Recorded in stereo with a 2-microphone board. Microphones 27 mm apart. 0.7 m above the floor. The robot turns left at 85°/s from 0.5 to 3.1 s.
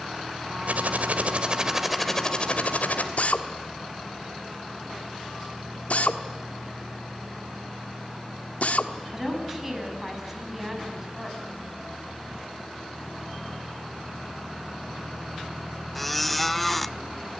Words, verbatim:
I don't care if I see the animals first.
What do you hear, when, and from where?
0.7 s typing on a keyboard: 70° right, 3 m; by 3.1 s 85° left, 3 m
3.2 s a drill: 65° left (ahead or behind), 1.4 m
9.1 s a woman speaking: 15° right (ahead or behind), 6.5 m
15.9 s a squeak: 5° left (ahead or behind), 0.6 m